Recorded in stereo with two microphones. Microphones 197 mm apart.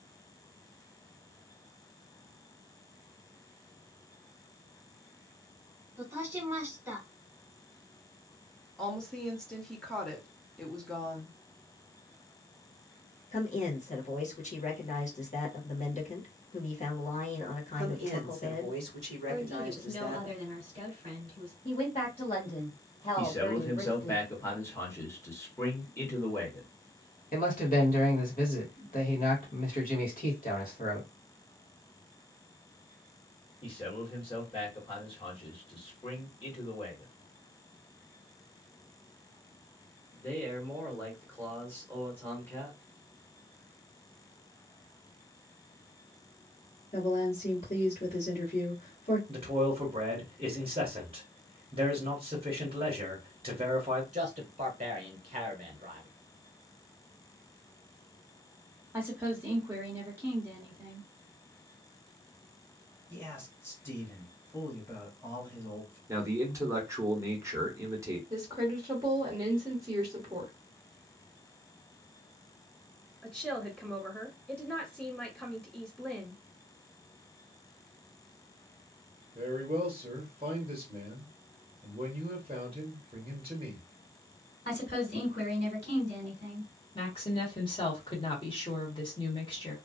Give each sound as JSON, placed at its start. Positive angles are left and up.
{"t": 6.0, "sound": "a woman speaking", "side_deg": -10, "distance_m": 1.0}
{"t": 8.8, "sound": "a woman speaking", "side_deg": 5, "distance_m": 0.9}
{"t": 13.3, "sound": "a woman speaking", "side_deg": 35, "distance_m": 1.0}
{"t": 17.8, "sound": "a woman speaking", "side_deg": 60, "distance_m": 1.4}
{"t": 19.3, "sound": "a woman speaking", "side_deg": -35, "distance_m": 1.5}
{"t": 21.6, "sound": "a woman speaking", "side_deg": 35, "distance_m": 1.2}
{"t": 23.2, "sound": "a man speaking", "side_deg": 15, "distance_m": 1.1}
{"t": 27.3, "sound": "a man speaking", "side_deg": 45, "distance_m": 1.3}
{"t": 33.6, "sound": "a man speaking", "side_deg": 25, "distance_m": 1.4}
{"t": 40.1, "sound": "a man speaking", "side_deg": 10, "distance_m": 1.3}
{"t": 46.9, "sound": "a woman speaking", "side_deg": 35, "distance_m": 1.6}
{"t": 49.3, "sound": "a man speaking", "side_deg": -30, "distance_m": 1.0}
{"t": 54.1, "sound": "a man speaking", "side_deg": -40, "distance_m": 1.1}
{"t": 58.9, "sound": "a woman speaking", "side_deg": -10, "distance_m": 0.9}
{"t": 63.1, "sound": "a man speaking", "side_deg": 10, "distance_m": 1.7}
{"t": 66.1, "sound": "a man speaking", "side_deg": -15, "distance_m": 1.0}
{"t": 68.3, "sound": "a woman speaking", "side_deg": -20, "distance_m": 1.0}
{"t": 73.2, "sound": "a woman speaking", "side_deg": 5, "distance_m": 1.6}
{"t": 79.3, "sound": "a man speaking", "side_deg": -30, "distance_m": 0.9}
{"t": 84.7, "sound": "a woman speaking", "side_deg": 55, "distance_m": 2.0}
{"t": 87.0, "sound": "a woman speaking", "side_deg": 25, "distance_m": 1.3}